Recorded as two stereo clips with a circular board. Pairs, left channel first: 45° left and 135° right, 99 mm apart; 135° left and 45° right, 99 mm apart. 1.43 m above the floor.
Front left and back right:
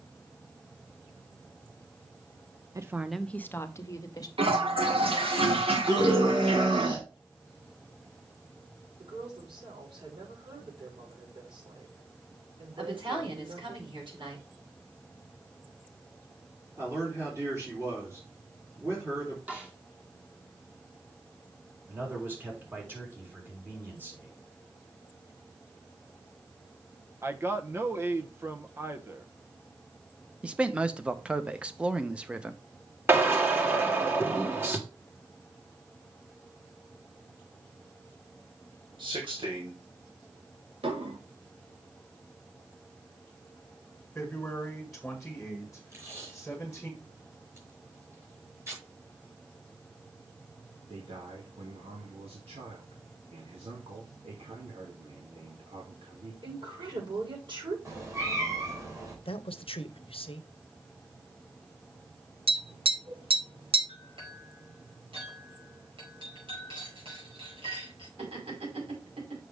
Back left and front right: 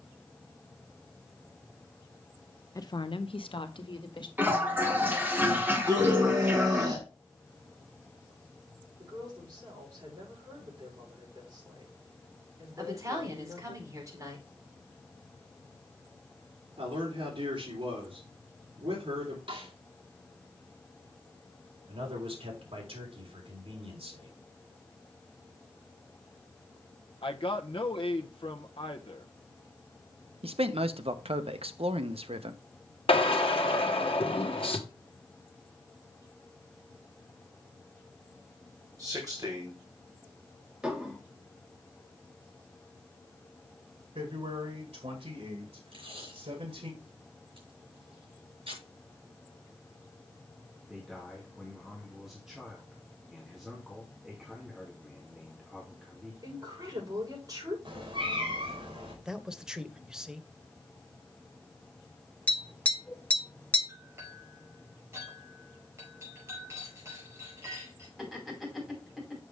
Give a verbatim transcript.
At Farnham, he stopped to view the fish pond. The girls themselves had never heard that their mother had been a slave. A battalion is coming here tonight. I learned how dear she was. With her, the... Another was kept by Turkey for convenience sake. I got no aid from either. He spent most of October exploring this river. Sixteen. February twenty-eighth, seventeen. They died when Muhammad was a child, and his uncle, a kind-hearted man named Abu Khalid. Incredible, yet true. That was the treatment, you see.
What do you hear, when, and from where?
2.8 s a woman speaking: straight behind, 0.6 m; by 4.3 s 95° left, 1.5 m
4.4 s a toilet flushing: 120° right, 1.7 m
5.9 s a scream: 95° right, 1.6 m
9.0 s a woman speaking: 100° right, 6.5 m
12.8 s a woman speaking: 105° right, 4.5 m
16.8 s a man speaking: 75° right, 3.5 m
19.5 s a snare drum: 60° right, 2.5 m
21.9 s a man speaking: 65° right, 4 m
27.2 s a man speaking: 160° left, 0.8 m
30.4 s a man speaking: 55° right, 0.8 m
33.1 s a drill: 160° left, 1.3 m
39.0 s a man speaking: 100° right, 1.4 m
40.8 s dishes clattering: 130° right, 1.7 m
44.1 s a man speaking: 40° right, 1.8 m
45.9 s tape being pulled: 75° right, 6 m
50.9 s a man speaking: 135° right, 2 m
56.4 s a woman speaking: 100° right, 7 m
57.9 s a cat meowing: 80° right, 4 m
59.2 s a man speaking: 35° left, 0.9 m
62.5 s tapping: 150° right, 1.3 m
63.9 s a clink: 110° right, 5.5 m
68.2 s laughter: 135° right, 5 m